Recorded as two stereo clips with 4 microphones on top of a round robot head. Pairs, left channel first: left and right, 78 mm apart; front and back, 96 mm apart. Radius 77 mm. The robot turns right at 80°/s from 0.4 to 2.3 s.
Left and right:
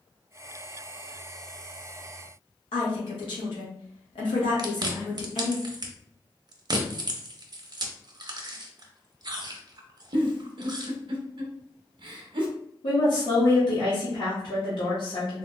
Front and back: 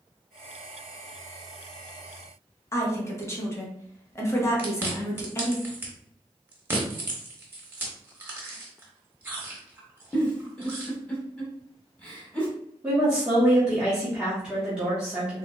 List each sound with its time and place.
2.7 s a woman speaking: 60° left, 1.1 m
4.6 s chewing: 115° right, 0.7 m
10.1 s a giggle: 80° right, 0.7 m
12.8 s a woman speaking: 100° left, 1.2 m